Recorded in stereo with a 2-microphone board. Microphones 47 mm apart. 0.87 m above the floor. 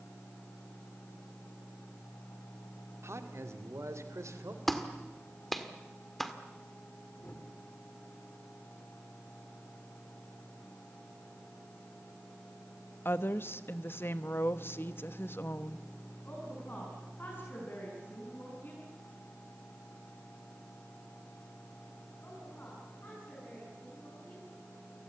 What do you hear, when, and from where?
3.0 s a man speaking: 70° right (ahead or behind), 2 m; by 4.6 s 80° right, 3.5 m
4.7 s a clap: centre (ahead or behind), 1.7 m
7.2 s a whoosh: 50° left (ahead or behind), 2.5 m
13.1 s a woman speaking: 50° left (ahead or behind), 1.0 m
16.2 s a woman speaking: 35° left (ahead or behind), 7 m
22.2 s a woman speaking: 40° left (ahead or behind), 8.5 m